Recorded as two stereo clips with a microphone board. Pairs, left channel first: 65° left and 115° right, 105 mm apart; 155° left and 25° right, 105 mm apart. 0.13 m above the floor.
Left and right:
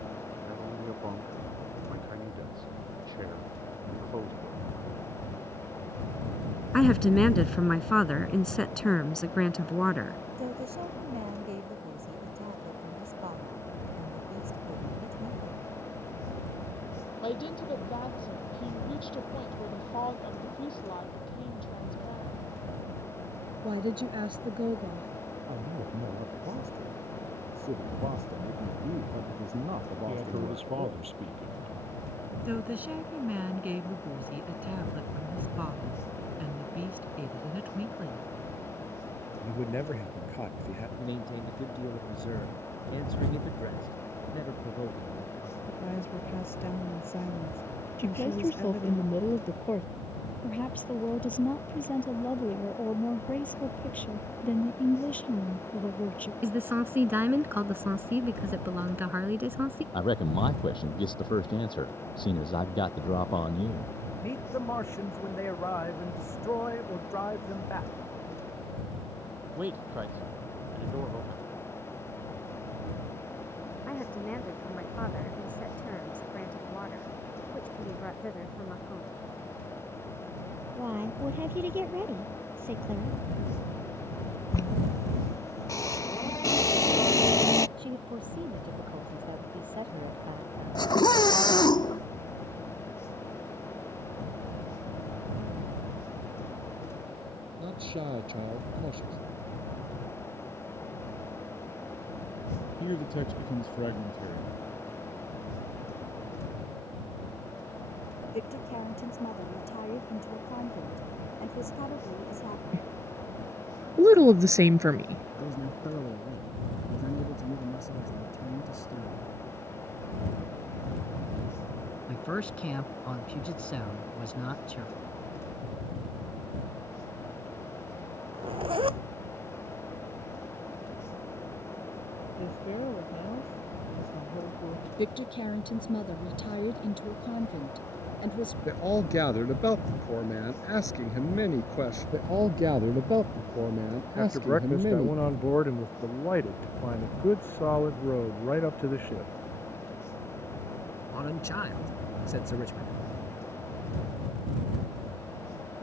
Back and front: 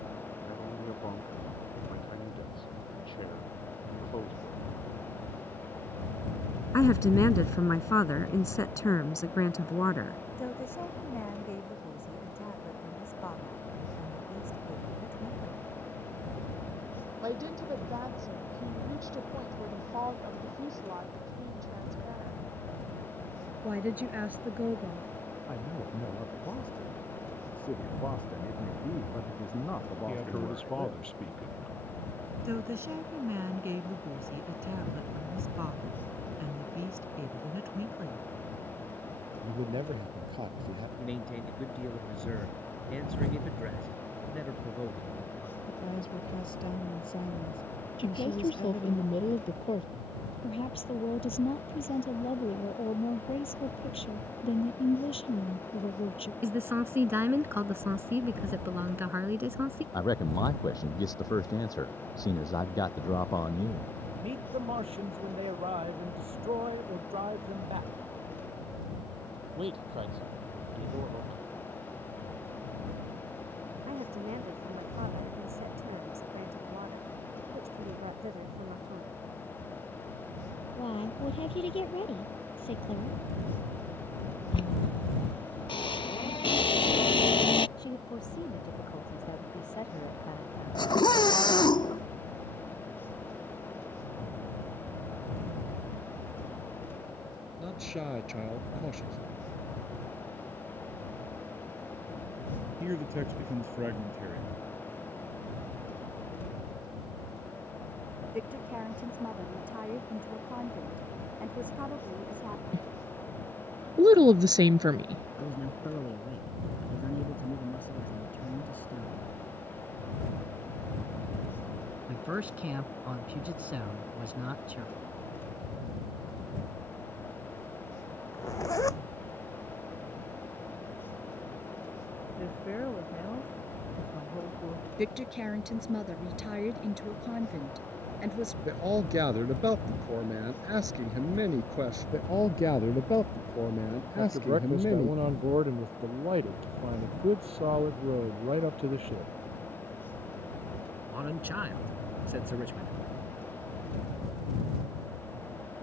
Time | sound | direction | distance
0.4 | a man speaking | 165° right | ?
6.7 | a woman speaking | 145° left | ?
10.4 | a woman speaking | 135° right | ?
17.2 | a woman speaking | 35° left | ?
23.6 | a woman speaking | 95° right | ?
25.5 | a man speaking | 125° right | ?
30.1 | a man speaking | 120° right | ?
32.5 | a woman speaking | 60° right | ?
39.4 | a man speaking | 5° left | ?
41.0 | a man speaking | 80° left | ?
45.7 | a woman speaking | 130° left | ?
48.0 | a woman speaking | 130° left | ?
50.4 | a woman speaking | 140° left | ?
56.4 | a woman speaking | 65° right | ?
59.9 | a man speaking | 105° left | ?
64.2 | a man speaking | straight ahead | ?
69.5 | a man speaking | 40° right | ?
73.9 | a woman speaking | 10° right | ?
80.8 | a woman speaking | straight behind | ?
84.5 | a squeak | 125° left | ?
87.8 | a woman speaking | 155° right | ?
90.8 | a scream | 115° left | ?
97.6 | a man speaking | 110° right | ?
102.8 | a man speaking | 40° left | ?
108.3 | a woman speaking | 50° left | ?
112.7 | a woman speaking | 60° right | ?
115.4 | a man speaking | 95° left | ?
122.1 | a man speaking | 15° left | ?
128.3 | a zipper | 145° right | ?
132.4 | a woman speaking | 85° left | ?
135.0 | a woman speaking | 60° left | ?
138.7 | a man speaking | 20° left | ?
142.1 | a man speaking | 155° right | ?
144.2 | a man speaking | 5° right | ?
151.1 | a man speaking | 30° left | ?